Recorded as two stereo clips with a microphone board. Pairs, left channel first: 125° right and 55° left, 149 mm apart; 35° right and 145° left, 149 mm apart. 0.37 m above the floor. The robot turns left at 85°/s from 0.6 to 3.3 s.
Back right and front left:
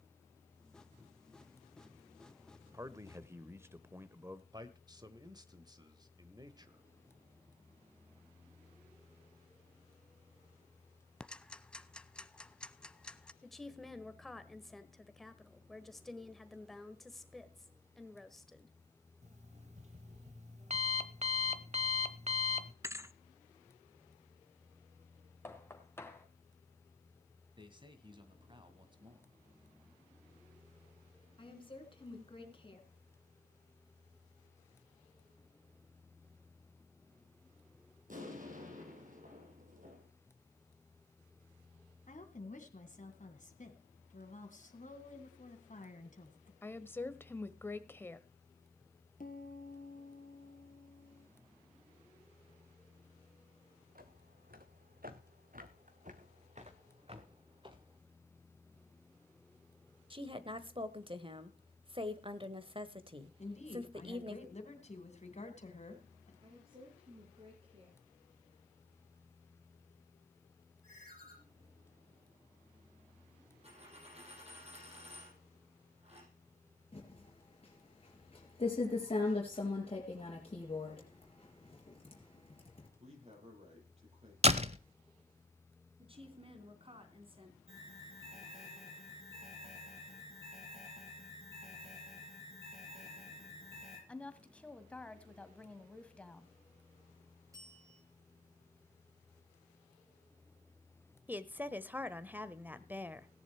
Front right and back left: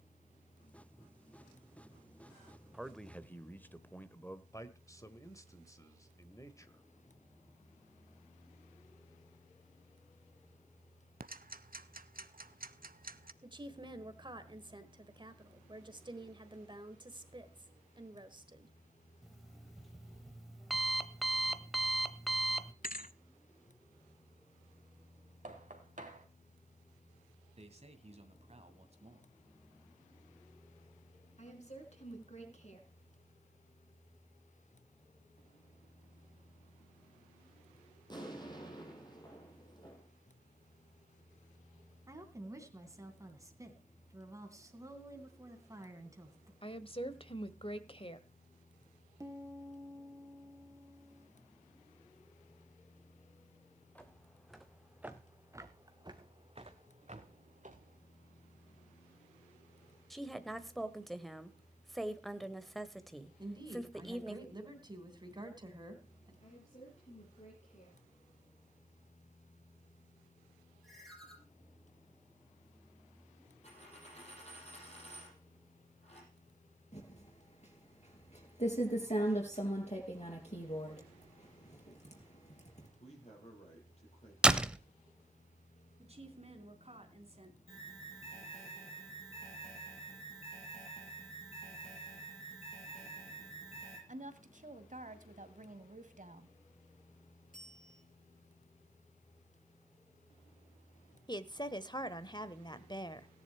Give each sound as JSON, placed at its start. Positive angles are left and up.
{"t": 2.7, "sound": "a man speaking", "azimuth_deg": 65, "distance_m": 0.9}
{"t": 4.5, "sound": "a man speaking", "azimuth_deg": 20, "distance_m": 1.2}
{"t": 11.2, "sound": "ticking", "azimuth_deg": 150, "distance_m": 0.7}
{"t": 13.4, "sound": "a woman speaking", "azimuth_deg": 150, "distance_m": 1.5}
{"t": 19.2, "sound": "an alarm clock", "azimuth_deg": 55, "distance_m": 1.0}
{"t": 22.8, "sound": "a thud", "azimuth_deg": -15, "distance_m": 0.6}
{"t": 25.4, "sound": "knocking", "azimuth_deg": 165, "distance_m": 2.5}
{"t": 27.6, "sound": "a man speaking", "azimuth_deg": 110, "distance_m": 2.0}
{"t": 31.4, "sound": "a woman speaking", "azimuth_deg": -70, "distance_m": 4.5}
{"t": 38.1, "sound": "an explosion", "azimuth_deg": 25, "distance_m": 4.0}
{"t": 42.1, "sound": "a woman speaking", "azimuth_deg": -150, "distance_m": 2.5}
{"t": 46.6, "sound": "a woman speaking", "azimuth_deg": -55, "distance_m": 1.3}
{"t": 49.2, "sound": "a piano", "azimuth_deg": -145, "distance_m": 2.0}
{"t": 54.0, "sound": "footsteps", "azimuth_deg": 45, "distance_m": 2.0}
{"t": 60.1, "sound": "a woman speaking", "azimuth_deg": 55, "distance_m": 1.2}
{"t": 63.4, "sound": "a woman speaking", "azimuth_deg": -160, "distance_m": 3.0}
{"t": 66.4, "sound": "a woman speaking", "azimuth_deg": 5, "distance_m": 5.5}
{"t": 70.8, "sound": "a ringtone", "azimuth_deg": 55, "distance_m": 7.0}
{"t": 73.6, "sound": "a dropped coin", "azimuth_deg": 10, "distance_m": 6.5}
{"t": 76.9, "sound": "typing on a keyboard", "azimuth_deg": -75, "distance_m": 4.0}
{"t": 83.0, "sound": "a man speaking", "azimuth_deg": 10, "distance_m": 9.5}
{"t": 84.4, "sound": "a door slam", "azimuth_deg": 65, "distance_m": 0.8}
{"t": 86.0, "sound": "a woman speaking", "azimuth_deg": 105, "distance_m": 3.5}
{"t": 87.7, "sound": "an alarm", "azimuth_deg": 10, "distance_m": 9.5}
{"t": 94.1, "sound": "a woman speaking", "azimuth_deg": 155, "distance_m": 1.8}
{"t": 97.5, "sound": "a bell", "azimuth_deg": -10, "distance_m": 7.0}
{"t": 101.3, "sound": "a woman speaking", "azimuth_deg": -10, "distance_m": 0.9}